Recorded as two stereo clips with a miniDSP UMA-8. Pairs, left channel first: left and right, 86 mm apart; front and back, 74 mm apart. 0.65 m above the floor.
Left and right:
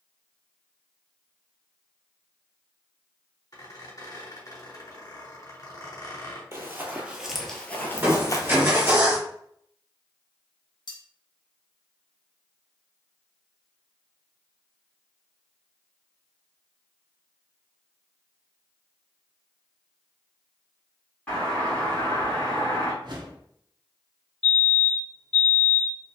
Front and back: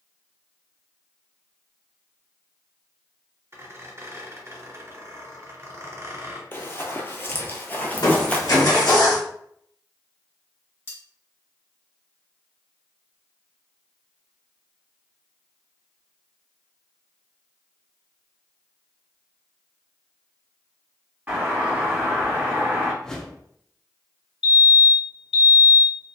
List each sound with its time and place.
3.5 s a squeak: 130° left, 1.2 m
6.5 s running footsteps: 45° right, 0.9 m; by 8.9 s 75° left, 1.1 m
7.9 s crushing: 25° right, 1.1 m
10.9 s cutlery clinking: 60° left, 1.0 m
21.3 s a doorbell: 140° left, 1.5 m
23.0 s a whoosh: 80° right, 0.6 m
24.4 s a fire alarm: 150° left, 1.9 m